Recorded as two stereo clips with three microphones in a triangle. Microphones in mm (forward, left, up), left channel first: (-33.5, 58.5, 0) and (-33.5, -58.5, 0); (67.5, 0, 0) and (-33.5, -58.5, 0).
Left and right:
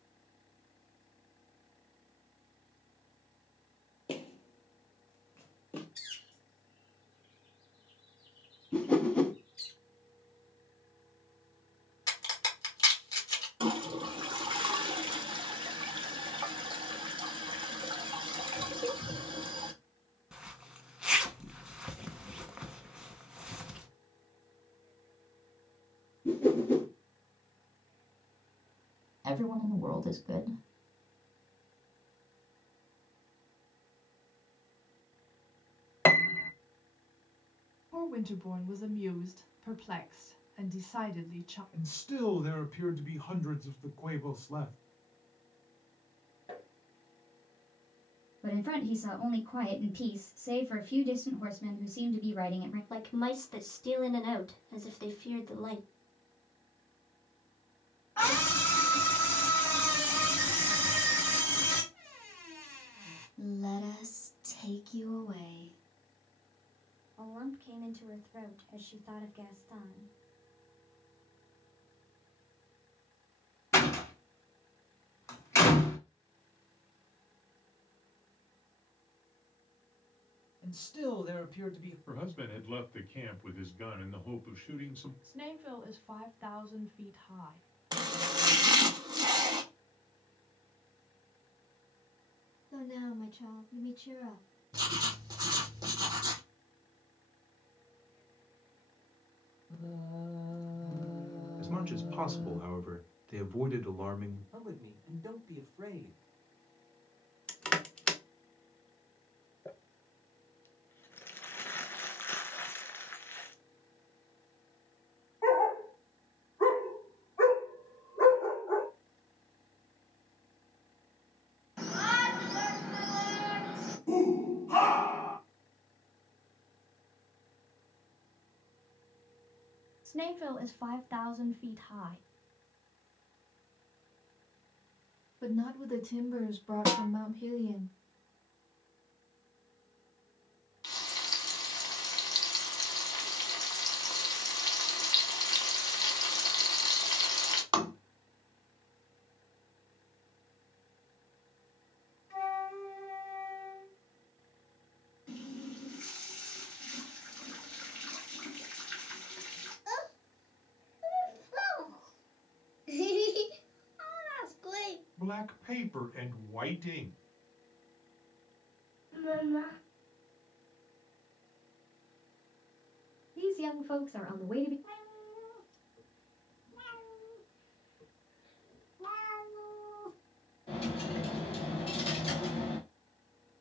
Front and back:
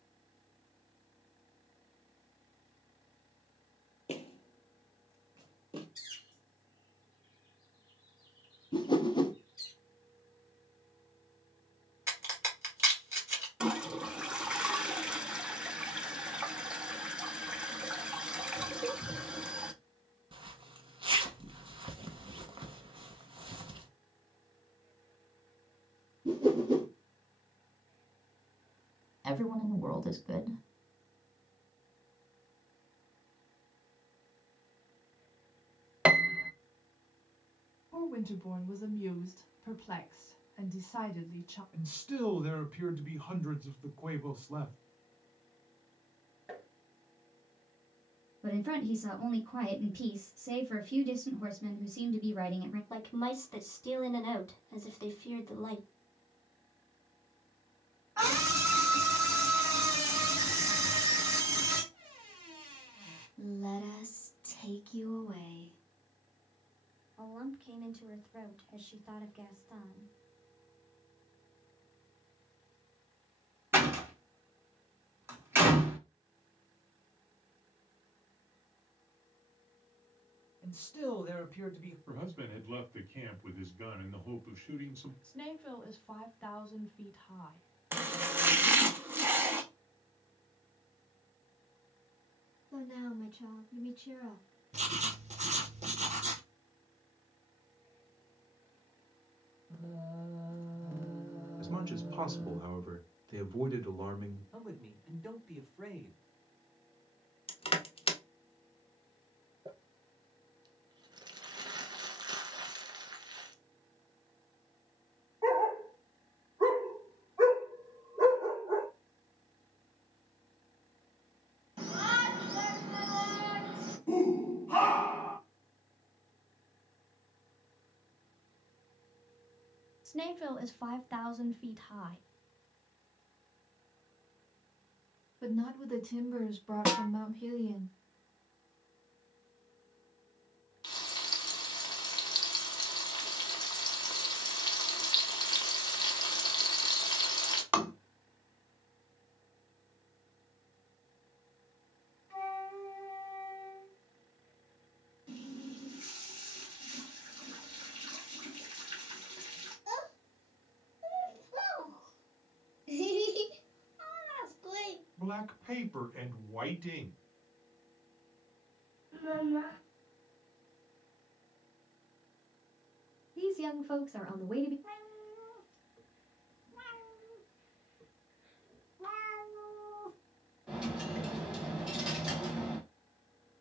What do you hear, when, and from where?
4.1 s footsteps: 50° left, 0.8 m; by 5.8 s 170° left, 1.4 m
6.0 s a bird: 170° left, 2.5 m
8.7 s a whoosh: 15° left, 0.5 m
12.1 s a crack: 145° left, 2.0 m
13.6 s a toilet flushing: 70° right, 0.6 m
20.3 s a zipper: 170° right, 0.7 m
26.2 s a whoosh: 160° left, 1.3 m
29.2 s a woman speaking: 65° right, 1.8 m
36.0 s a piano: 140° left, 0.5 m
37.9 s a woman speaking: 5° left, 1.2 m
41.7 s a man speaking: 140° left, 1.2 m
46.5 s tapping: 125° left, 1.4 m
48.4 s a woman speaking: 150° left, 1.7 m
52.9 s a woman speaking: 70° left, 1.4 m
58.2 s a scream: 155° left, 2.0 m
61.9 s a squeak: 175° left, 2 m
63.4 s a woman speaking: 95° left, 1.5 m
67.2 s a woman speaking: 85° right, 1.3 m
73.7 s a door slam: 145° left, 1.4 m
80.6 s a man speaking: 90° left, 1.2 m
82.1 s a man speaking: 160° left, 1.7 m
85.2 s a woman speaking: 35° right, 1.1 m
87.9 s chopping: 90° right, 0.6 m
92.7 s a woman speaking: 135° left, 2 m
94.7 s writing: 145° right, 0.9 m
99.7 s singing: 140° left, 1.0 m
101.6 s a man speaking: 165° right, 1.3 m
104.5 s a man speaking: 65° right, 1.1 m
107.5 s crushing: 10° left, 0.7 m
109.7 s crumpling: 160° left, 0.5 m
115.4 s a dog barking: 160° left, 1.8 m
121.8 s a shout: straight behind, 2.5 m
124.1 s a shout: 70° left, 1.0 m
130.1 s a woman speaking: 70° right, 1.0 m
135.4 s a woman speaking: 110° left, 1.4 m
136.8 s a snare drum: 70° right, 1.8 m
140.8 s frying: 55° left, 0.8 m
147.7 s tapping: 85° right, 1.0 m
152.3 s a flute: 70° left, 1.3 m
155.3 s a running tap: 170° left, 2 m
159.9 s a child speaking: 175° right, 1.9 m
165.2 s a man speaking: 140° left, 1.9 m
169.1 s a child speaking: 150° left, 1.5 m
173.4 s a woman speaking: 140° left, 1.1 m
174.8 s a cat meowing: 135° left, 1.3 m
180.7 s a dropped coin: 125° left, 1.3 m